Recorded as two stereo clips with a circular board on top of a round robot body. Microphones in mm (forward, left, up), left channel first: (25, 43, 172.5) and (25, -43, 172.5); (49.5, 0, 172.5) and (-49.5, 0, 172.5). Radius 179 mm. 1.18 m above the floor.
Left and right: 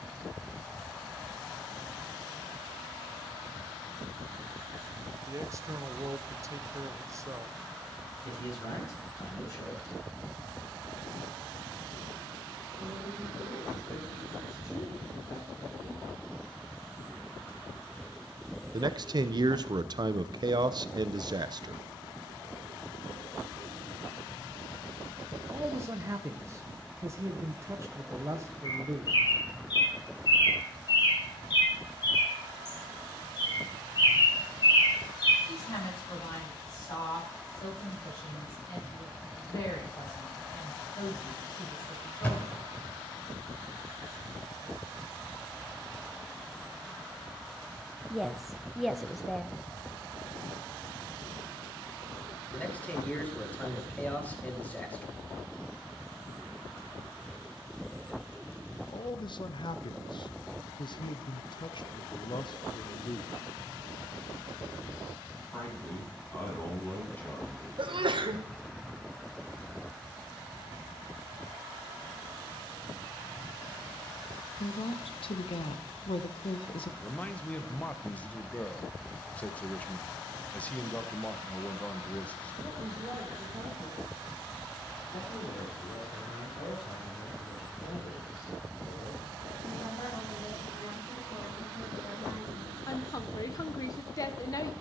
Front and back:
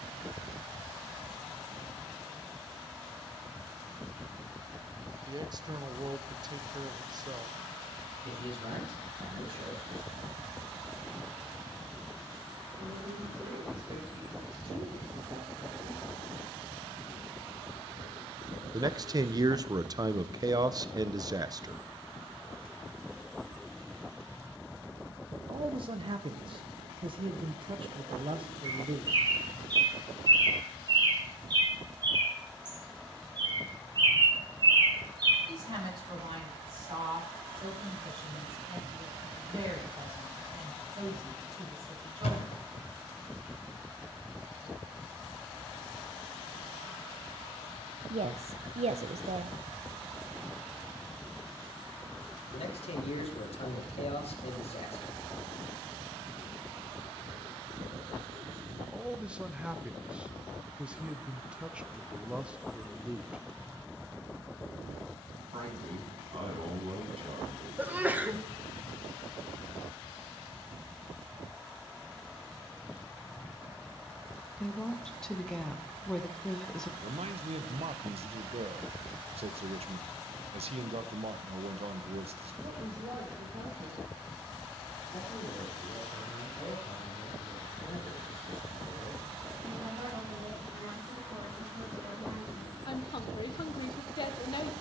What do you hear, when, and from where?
5.3 s a man speaking: 140° right, 1.1 m
8.2 s a man speaking: 145° left, 7.5 m
12.8 s a woman speaking: 140° left, 4.5 m
18.7 s a man speaking: 130° right, 0.7 m
25.3 s a man speaking: 145° right, 1.0 m
28.6 s a bird: 130° left, 4 m
35.5 s a woman speaking: 135° left, 10 m
42.2 s a thud: 20° left, 1.9 m
48.1 s a woman speaking: straight behind, 0.6 m
52.5 s a man speaking: 15° left, 3 m
58.7 s a man speaking: 100° left, 1.0 m
65.5 s a man speaking: 160° left, 8.5 m
67.8 s a sneeze: 105° right, 1.7 m
74.6 s a woman speaking: 85° left, 1.4 m
77.0 s a man speaking: 165° left, 1.0 m
82.6 s a woman speaking: 155° left, 6 m
85.1 s a man speaking: 65° left, 4.5 m
89.6 s a woman speaking: 135° left, 8.5 m
92.9 s a woman speaking: 40° left, 0.9 m